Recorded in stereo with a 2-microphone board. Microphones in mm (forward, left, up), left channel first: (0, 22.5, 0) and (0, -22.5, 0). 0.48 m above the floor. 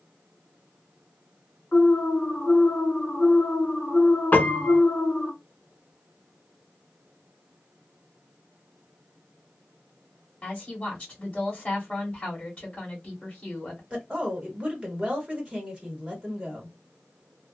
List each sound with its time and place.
1.7 s an alarm: 40° left (ahead or behind), 1.5 m
4.3 s a piano: 40° left (ahead or behind), 0.7 m
10.4 s a woman speaking: 25° left (ahead or behind), 1.3 m
13.9 s a woman speaking: 20° right (ahead or behind), 1.4 m